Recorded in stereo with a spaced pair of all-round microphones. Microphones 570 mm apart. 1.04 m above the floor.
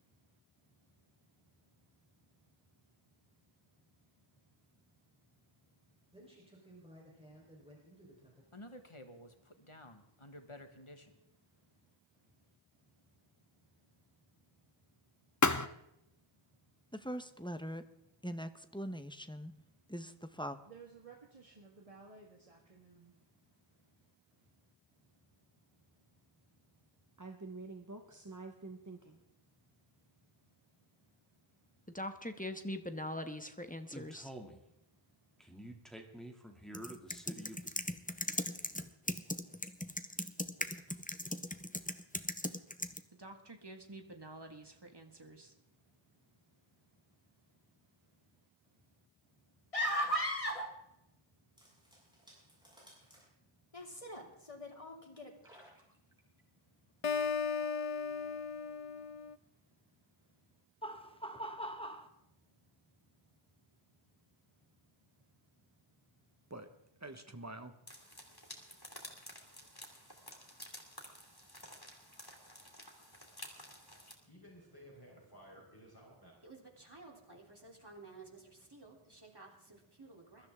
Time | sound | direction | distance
6.1 | a man speaking | 10° right (ahead or behind) | 4 m
8.5 | a man speaking | 60° left (ahead or behind) | 1.5 m
15.4 | a thud | 35° left (ahead or behind) | 0.6 m
16.9 | a woman speaking | 10° left (ahead or behind) | 0.8 m
20.7 | a woman speaking | 80° right | 1.7 m
27.2 | a woman speaking | 30° right (ahead or behind) | 1.1 m
31.9 | a woman speaking | 15° left (ahead or behind) | 1.1 m
33.9 | a man speaking | centre (ahead or behind) | 2.5 m
36.7 | typing on a keyboard | 15° left (ahead or behind) | 0.7 m
43.1 | a woman speaking | 45° right (ahead or behind) | 1.8 m
49.7 | a scream | 75° left (ahead or behind) | 2 m
51.6 | frying | 10° right (ahead or behind) | 7.5 m
53.7 | a woman speaking | 75° left (ahead or behind) | 2.5 m
55.4 | a splash | 5° right (ahead or behind) | 5 m
57.0 | a guitar | 70° left (ahead or behind) | 0.6 m
60.8 | laughter | 10° left (ahead or behind) | 1.4 m
66.5 | a man speaking | 30° right (ahead or behind) | 1.2 m
67.9 | frying | 40° left (ahead or behind) | 2.5 m
74.3 | a man speaking | 40° left (ahead or behind) | 4.5 m
76.4 | a woman speaking | 45° right (ahead or behind) | 3.5 m